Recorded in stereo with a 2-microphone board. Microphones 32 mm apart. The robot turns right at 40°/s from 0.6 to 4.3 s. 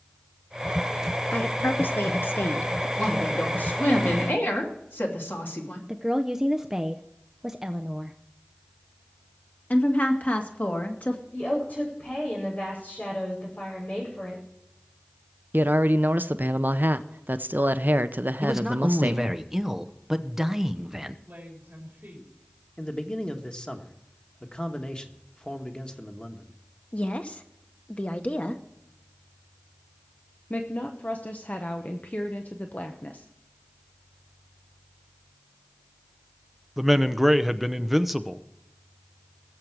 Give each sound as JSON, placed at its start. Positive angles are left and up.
{"t": 1.3, "sound": "a woman speaking", "azimuth_deg": 50, "distance_m": 0.7}
{"t": 3.0, "sound": "a woman speaking", "azimuth_deg": 30, "distance_m": 3.0}
{"t": 5.9, "sound": "a woman speaking", "side_deg": -10, "distance_m": 0.6}
{"t": 9.7, "sound": "a woman speaking", "side_deg": 50, "distance_m": 1.8}
{"t": 11.3, "sound": "a woman speaking", "side_deg": 60, "distance_m": 5.5}
{"t": 15.5, "sound": "a man speaking", "side_deg": -60, "distance_m": 0.6}
{"t": 18.4, "sound": "a man speaking", "side_deg": -5, "distance_m": 0.9}
{"t": 21.2, "sound": "a woman speaking", "side_deg": -50, "distance_m": 3.5}
{"t": 22.8, "sound": "a man speaking", "side_deg": 25, "distance_m": 1.4}
{"t": 26.9, "sound": "a woman speaking", "side_deg": 40, "distance_m": 1.2}
{"t": 30.5, "sound": "a woman speaking", "side_deg": 50, "distance_m": 0.9}
{"t": 36.8, "sound": "a man speaking", "side_deg": 0, "distance_m": 0.7}